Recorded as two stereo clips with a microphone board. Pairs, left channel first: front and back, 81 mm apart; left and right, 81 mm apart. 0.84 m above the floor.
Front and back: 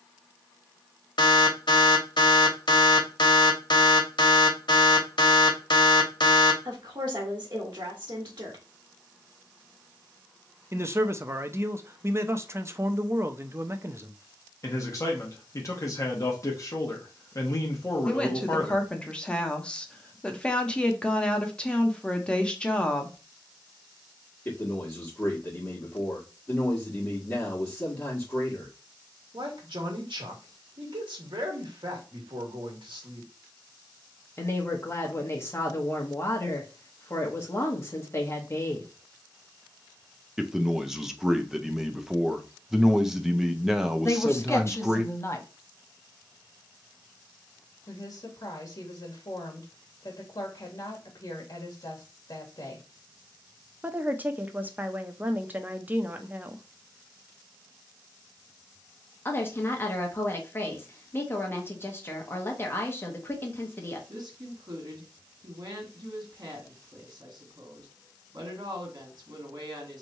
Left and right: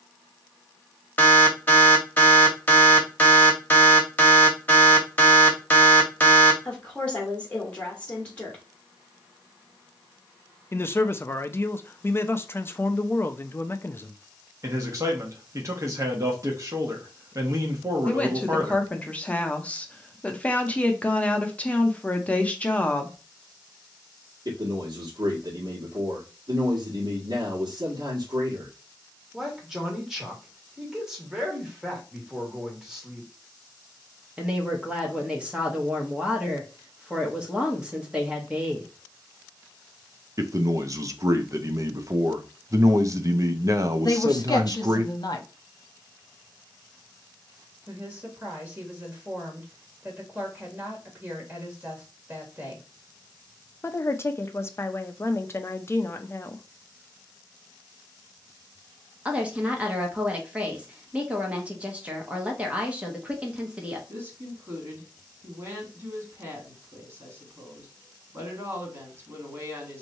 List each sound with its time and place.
1.2 s an alarm: 20° left, 1.1 m
6.7 s a woman speaking: 160° left, 1.3 m
10.7 s a man speaking: 140° left, 0.5 m
14.6 s a man speaking: 45° right, 1.0 m
18.1 s a woman speaking: 55° left, 0.7 m
24.4 s a man speaking: 60° right, 1.4 m
29.3 s a man speaking: 175° right, 1.3 m
34.4 s a woman speaking: 25° right, 1.1 m
40.4 s a man speaking: 100° right, 0.6 m
44.0 s a man speaking: 55° left, 0.9 m
47.9 s a woman speaking: 30° right, 1.5 m
53.8 s a woman speaking: 125° left, 0.6 m
59.2 s a woman speaking: 30° right, 1.0 m
64.1 s a woman speaking: 145° right, 2 m